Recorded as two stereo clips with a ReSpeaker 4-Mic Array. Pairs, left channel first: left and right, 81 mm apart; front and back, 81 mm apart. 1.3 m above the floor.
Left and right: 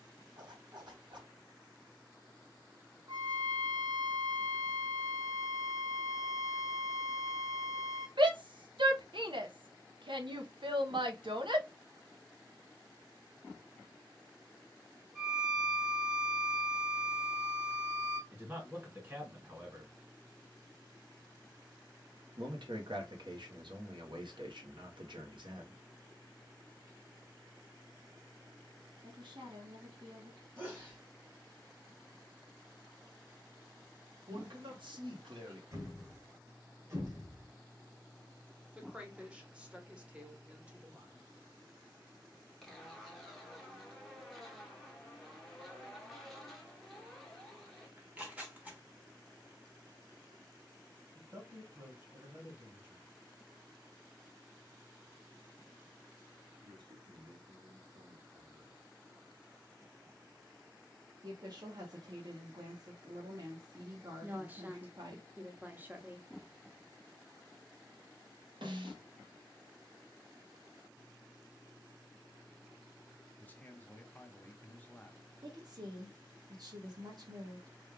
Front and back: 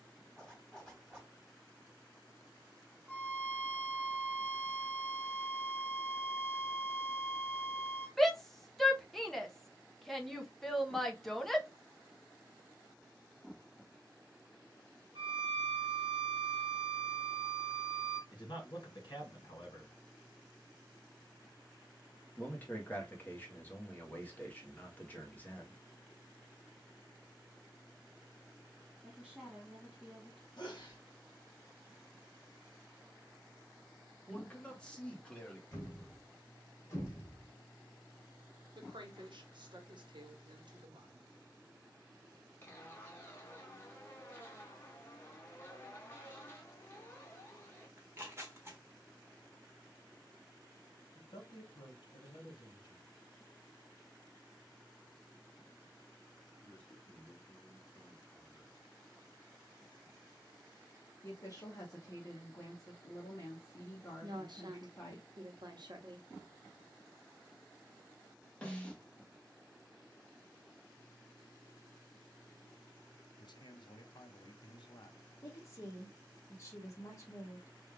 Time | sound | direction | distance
0.4 | a zipper | 80° right | 2.5 m
3.1 | a violin | 70° right | 1.9 m
8.2 | a shout | 85° right | 0.7 m
15.2 | a violin | 175° right | 1.4 m
18.3 | a man speaking | 30° right | 1.9 m
22.4 | a man speaking | 70° right | 1.1 m
29.0 | a woman speaking | 100° right | 1.6 m
30.6 | a sneeze | 35° right | 2.0 m
34.3 | a man speaking | 75° right | 1.3 m
35.7 | a thud | 45° right | 1.5 m
38.8 | a woman speaking | 165° right | 1.1 m
42.6 | a zipper | 5° left | 0.9 m
48.0 | tearing paper | 150° right | 1.1 m
51.1 | a man speaking | 35° right | 1.6 m
56.6 | a man speaking | 75° right | 1.6 m
61.2 | a woman speaking | 50° right | 0.9 m
64.2 | a woman speaking | 155° right | 0.9 m
68.6 | a snare drum | 75° right | 1.0 m
73.4 | a man speaking | 20° left | 0.8 m
75.4 | a woman speaking | 55° right | 1.5 m